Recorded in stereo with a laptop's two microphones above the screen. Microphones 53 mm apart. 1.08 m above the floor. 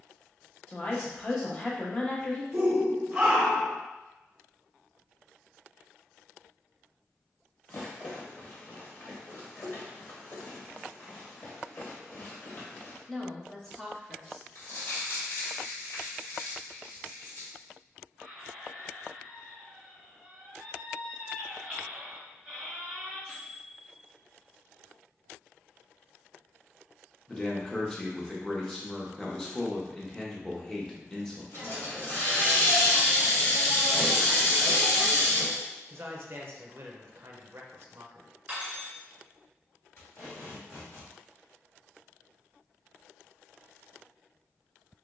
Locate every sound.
0.7 s a woman speaking: 25° left (ahead or behind), 0.9 m
2.5 s a shout: 15° right (ahead or behind), 0.7 m
7.7 s a rattle: 45° left (ahead or behind), 1.3 m
13.1 s a woman speaking: 5° left (ahead or behind), 0.5 m
14.6 s crumpling: 70° left (ahead or behind), 2.0 m
18.2 s a squeak: 20° right (ahead or behind), 1.5 m
23.3 s a microwave: 10° left (ahead or behind), 0.6 m
27.3 s a man speaking: 10° left (ahead or behind), 0.8 m
31.5 s a hiss: 45° left (ahead or behind), 1.4 m
35.9 s a man speaking: 45° right (ahead or behind), 0.5 m
38.5 s cutlery clinking: 30° right (ahead or behind), 1.5 m
40.0 s tape being pulled: 55° left (ahead or behind), 1.3 m